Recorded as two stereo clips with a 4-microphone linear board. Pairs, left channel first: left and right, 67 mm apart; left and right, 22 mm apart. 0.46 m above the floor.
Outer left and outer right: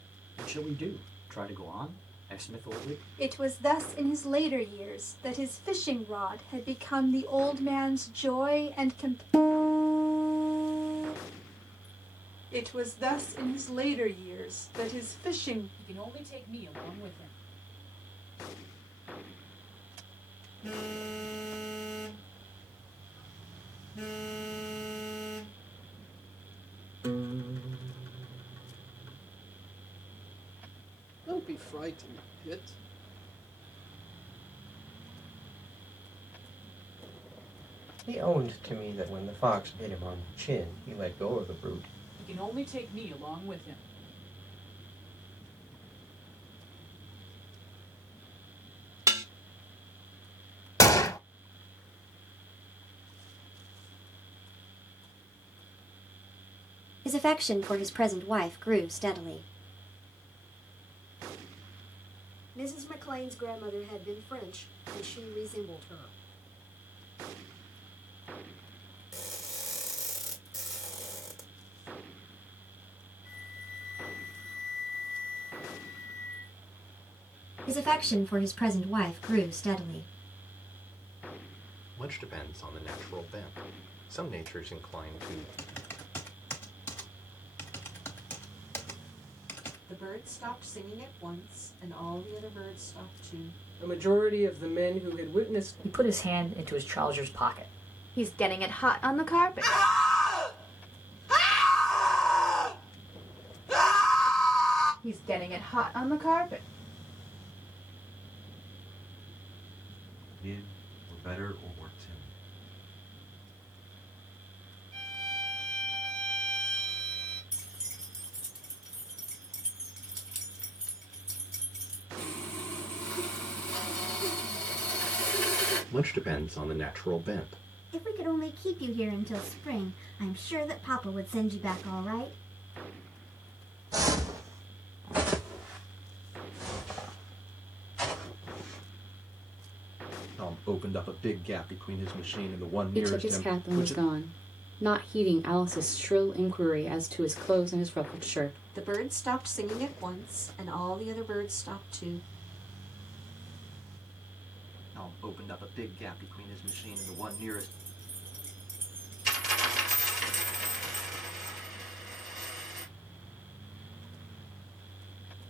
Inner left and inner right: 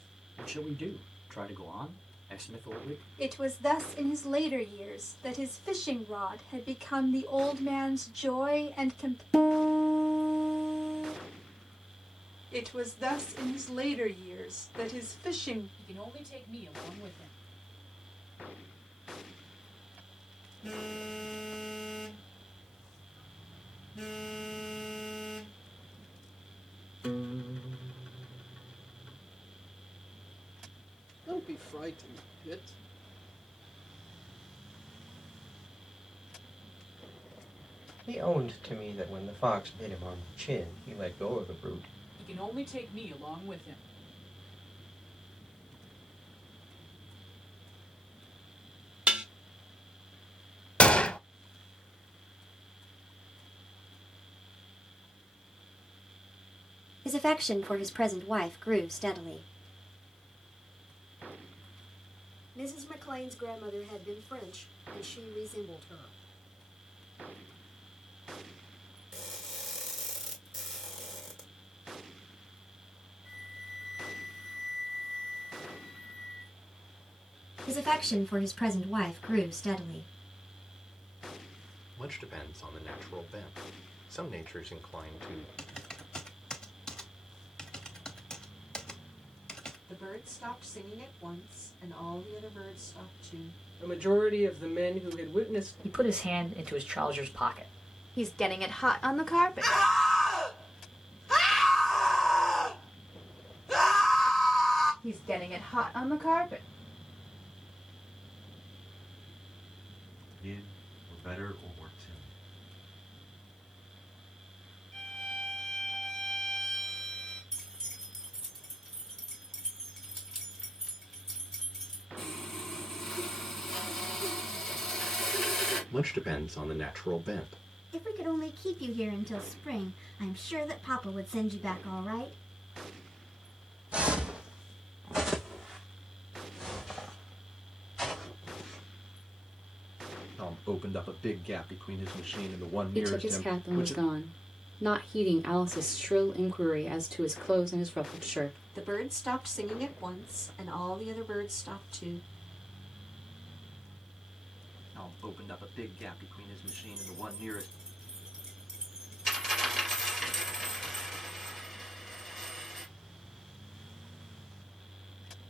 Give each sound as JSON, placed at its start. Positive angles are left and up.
{"t": 0.4, "sound": "a man speaking", "side_deg": -10, "distance_m": 3.0}
{"t": 3.2, "sound": "a woman speaking", "side_deg": -15, "distance_m": 3.5}
{"t": 9.3, "sound": "a piano", "side_deg": 5, "distance_m": 4.5}
{"t": 12.5, "sound": "a woman speaking", "side_deg": -25, "distance_m": 2.0}
{"t": 15.8, "sound": "a woman speaking", "side_deg": -25, "distance_m": 2.5}
{"t": 20.6, "sound": "a phone buzzing", "side_deg": 15, "distance_m": 1.4}
{"t": 27.0, "sound": "a guitar", "side_deg": -40, "distance_m": 0.6}
{"t": 31.3, "sound": "a woman speaking", "side_deg": -5, "distance_m": 1.1}
{"t": 38.1, "sound": "a man speaking", "side_deg": -35, "distance_m": 2.0}
{"t": 42.2, "sound": "a woman speaking", "side_deg": -15, "distance_m": 2.5}
{"t": 49.1, "sound": "dishes clattering", "side_deg": -45, "distance_m": 0.5}
{"t": 50.8, "sound": "a gunshot", "side_deg": 50, "distance_m": 0.6}
{"t": 57.0, "sound": "a woman speaking", "side_deg": 0, "distance_m": 0.8}
{"t": 62.5, "sound": "a woman speaking", "side_deg": 10, "distance_m": 1.4}
{"t": 69.1, "sound": "crushing", "side_deg": -5, "distance_m": 1.8}
{"t": 73.2, "sound": "a flute", "side_deg": 5, "distance_m": 3.5}
{"t": 77.7, "sound": "a woman speaking", "side_deg": 10, "distance_m": 3.0}
{"t": 82.0, "sound": "a man speaking", "side_deg": 10, "distance_m": 1.3}
{"t": 85.6, "sound": "typing on a keyboard", "side_deg": 30, "distance_m": 0.9}
{"t": 89.9, "sound": "a woman speaking", "side_deg": -25, "distance_m": 2.5}
{"t": 93.8, "sound": "a woman speaking", "side_deg": -40, "distance_m": 1.7}
{"t": 95.8, "sound": "a man speaking", "side_deg": -40, "distance_m": 1.2}
{"t": 98.2, "sound": "a woman speaking", "side_deg": 20, "distance_m": 0.9}
{"t": 99.6, "sound": "a scream", "side_deg": 5, "distance_m": 1.4}
{"t": 105.0, "sound": "a woman speaking", "side_deg": 0, "distance_m": 2.0}
{"t": 110.4, "sound": "a man speaking", "side_deg": -25, "distance_m": 3.0}
{"t": 114.9, "sound": "a violin", "side_deg": 5, "distance_m": 1.9}
{"t": 117.5, "sound": "keys jangling", "side_deg": -10, "distance_m": 2.5}
{"t": 122.2, "sound": "sawing", "side_deg": 15, "distance_m": 2.0}
{"t": 125.9, "sound": "a man speaking", "side_deg": -15, "distance_m": 4.5}
{"t": 127.9, "sound": "a woman speaking", "side_deg": -5, "distance_m": 4.5}
{"t": 133.9, "sound": "footsteps", "side_deg": -65, "distance_m": 1.0}
{"t": 140.4, "sound": "a man speaking", "side_deg": 10, "distance_m": 5.0}
{"t": 142.9, "sound": "a woman speaking", "side_deg": -20, "distance_m": 1.2}
{"t": 148.8, "sound": "a woman speaking", "side_deg": -10, "distance_m": 3.5}
{"t": 154.9, "sound": "a man speaking", "side_deg": 0, "distance_m": 3.5}
{"t": 156.7, "sound": "keys jangling", "side_deg": -30, "distance_m": 2.0}
{"t": 159.3, "sound": "a dropped coin", "side_deg": -5, "distance_m": 2.5}